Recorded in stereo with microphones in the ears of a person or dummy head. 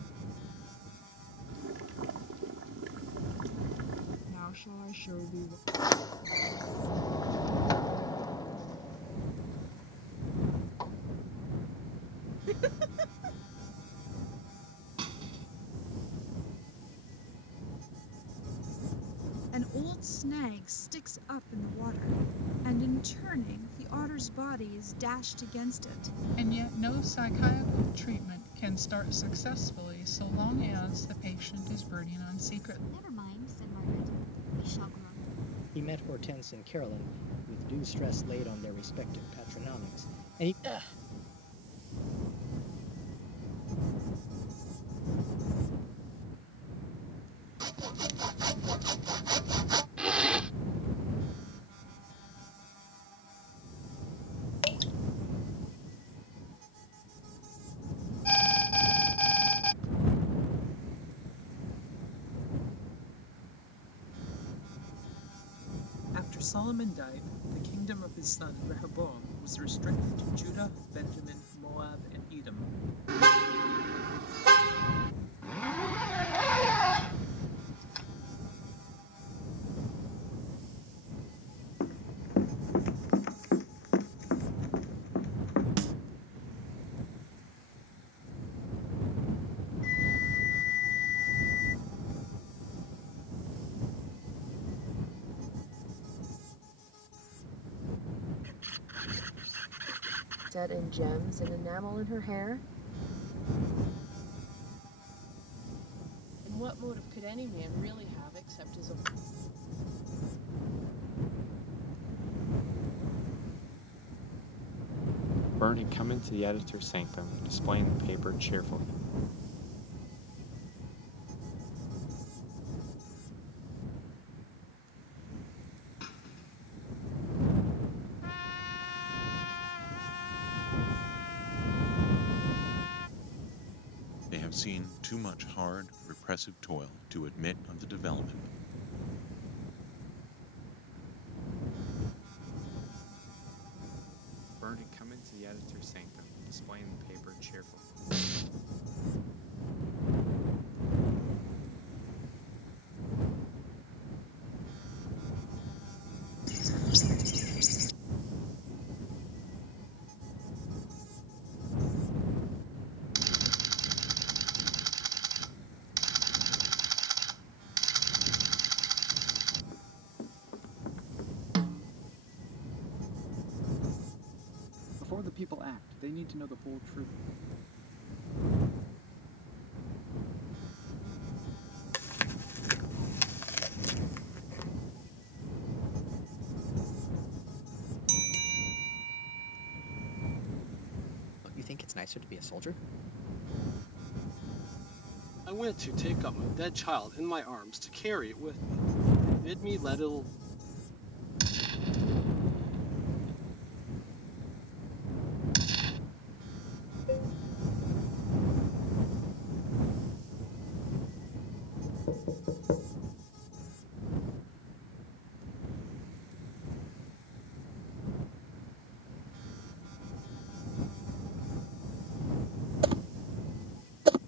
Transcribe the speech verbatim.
Now shall I show thee what An old snag sticks up in the water, and in turning, the otter's body is dashed against it. And yet no psychiatric treatment can start successfully so long as the patient is brooding on secret. Never mind, said Margaret. We shall grow. He met Hortense and Carolyn, with due stress laid on their respective patronymics, and he... Uh, After Solomon died, the kingdom of his son Rehoboam was restricted to Judah, Benjamin, Moab, and Edom. Set in gems and enamel in her hair? And what motive could any man really have except his own? Byrne had come into the editor's sanctum, displaying the paper cheerfully. They have seen too much hard, repressive toil to admit of the development. Byrne had come into the editor's sanctum, displaying the paper cheerfully. Before the people act, they need to know the whole truth. Don't you think it's nicer to be a soldier? I went to take up my dead child in my arms to carry it with me. Bid me let it...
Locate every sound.
1.5 s boiling: 85° right
4.3 s a woman speaking: 45° left (ahead or behind)
5.7 s a sliding door: 15° left (ahead or behind)
12.5 s a giggle: 70° right (ahead or behind)
15.0 s a squeak: 35° right (ahead or behind)
19.5 s a woman speaking: 80° left
26.4 s a woman speaking: 60° left (ahead or behind)
32.9 s a woman speaking: 90° left
35.8 s a man speaking: 40° left (ahead or behind)
40.6 s a gasp: 10° right (ahead or behind)
47.6 s sawing: 25° right (ahead or behind)
50.0 s a zipper: 5° right (ahead or behind)
54.6 s dripping: 35° left (ahead or behind)
58.2 s an alarm: 10° left (ahead or behind)
59.8 s ticking: 80° right
66.1 s a woman speaking: 80° left
73.1 s a car horn: 60° right (ahead or behind)
75.4 s a zipper: 5° left (ahead or behind)
81.8 s running footsteps: 65° left (ahead or behind); by 85.7 s 70° left (ahead or behind)
85.8 s a snare drum: 75° right (ahead or behind)
89.8 s a flute: 70° left (ahead or behind)
98.4 s a squeak: 10° right (ahead or behind)
100.5 s a woman speaking: 25° right (ahead or behind)
106.5 s a woman speaking: 30° right (ahead or behind)
109.0 s a clap: 5° left (ahead or behind)
115.6 s a man speaking: 35° left (ahead or behind)
126.0 s a squeak: 65° left (ahead or behind)
128.2 s a trumpet: 65° left (ahead or behind)
134.3 s a man speaking: 60° left (ahead or behind)
144.6 s a man speaking: 65° right (ahead or behind)
148.1 s a snare drum: 10° right (ahead or behind)
156.5 s a bird: 65° left (ahead or behind)
163.2 s a camera shutter: 20° right (ahead or behind)
169.7 s running footsteps: 70° left (ahead or behind); by 171.4 s 80° left
171.6 s a snare drum: 30° right (ahead or behind)
175.0 s a man speaking: 35° right (ahead or behind)
181.9 s chewing: 5° left (ahead or behind)
188.1 s a bell: 80° right
191.4 s a man speaking: 45° left (ahead or behind)
195.5 s a man speaking: centre (ahead or behind)
201.4 s a gunshot: 30° right (ahead or behind)
207.1 s dishes clattering: 65° left (ahead or behind)
211.8 s knocking: 70° left (ahead or behind)
222.8 s a whoosh: 30° right (ahead or behind)